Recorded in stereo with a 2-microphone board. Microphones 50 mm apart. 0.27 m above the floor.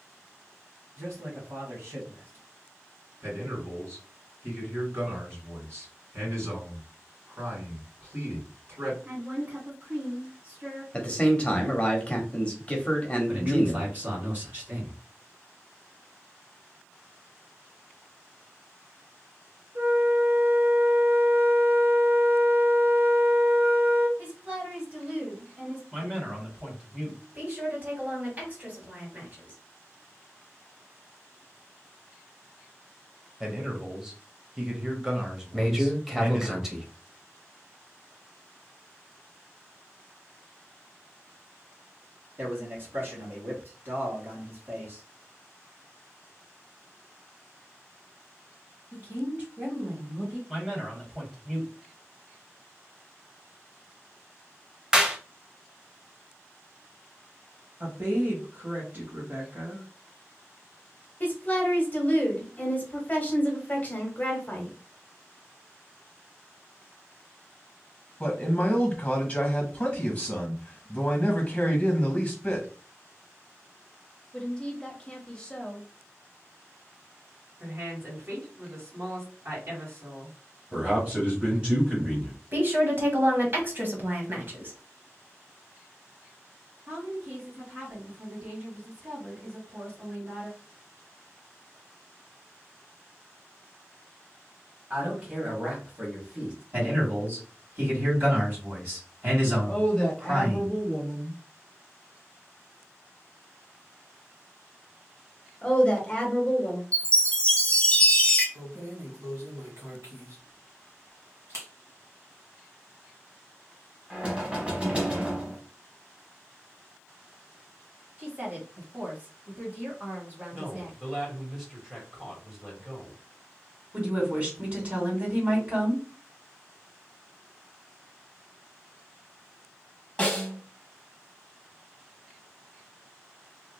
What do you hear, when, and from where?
1.0 s a man speaking: 55° right (ahead or behind), 1.9 m
3.2 s a man speaking: 55° right (ahead or behind), 2.5 m
9.1 s a woman speaking: 35° right (ahead or behind), 1.9 m
10.9 s a man speaking: 20° left (ahead or behind), 1.0 m
13.3 s a man speaking: 35° right (ahead or behind), 2 m
19.8 s a flute: 60° right (ahead or behind), 0.7 m
24.2 s a woman speaking: 30° right (ahead or behind), 1.6 m
25.9 s a man speaking: 20° right (ahead or behind), 2 m
27.4 s a woman speaking: 35° right (ahead or behind), 2 m
33.4 s a man speaking: 15° right (ahead or behind), 0.9 m
35.5 s a man speaking: 5° right (ahead or behind), 0.9 m
42.4 s a man speaking: 40° right (ahead or behind), 2.5 m
48.9 s a woman speaking: 35° right (ahead or behind), 1.8 m
50.5 s a man speaking: 10° right (ahead or behind), 1.8 m
54.9 s a clap: 15° right (ahead or behind), 0.7 m
57.8 s a woman speaking: 35° right (ahead or behind), 1.6 m
61.2 s a woman speaking: 30° left (ahead or behind), 1.3 m
68.2 s a man speaking: 15° left (ahead or behind), 1.3 m
74.3 s a woman speaking: 15° left (ahead or behind), 1.0 m
77.6 s a woman speaking: 55° right (ahead or behind), 3 m
80.7 s a man speaking: 25° right (ahead or behind), 1.3 m
82.5 s a woman speaking: 45° right (ahead or behind), 1.4 m
86.9 s a woman speaking: 45° right (ahead or behind), 2.5 m
94.9 s a man speaking: 30° right (ahead or behind), 1.6 m
96.7 s a man speaking: 45° right (ahead or behind), 2 m
99.7 s a woman speaking: 15° left (ahead or behind), 1.1 m
105.6 s a woman speaking: 20° left (ahead or behind), 1.2 m
106.9 s a chime: 20° left (ahead or behind), 1.3 m
108.5 s keys jangling: 65° right (ahead or behind), 1.7 m
114.1 s knocking: 25° right (ahead or behind), 1.1 m
118.2 s a woman speaking: 35° right (ahead or behind), 1.6 m
120.5 s a man speaking: 10° right (ahead or behind), 1.5 m
123.9 s a woman speaking: 35° right (ahead or behind), 1.8 m
130.2 s a snare drum: 15° left (ahead or behind), 1.5 m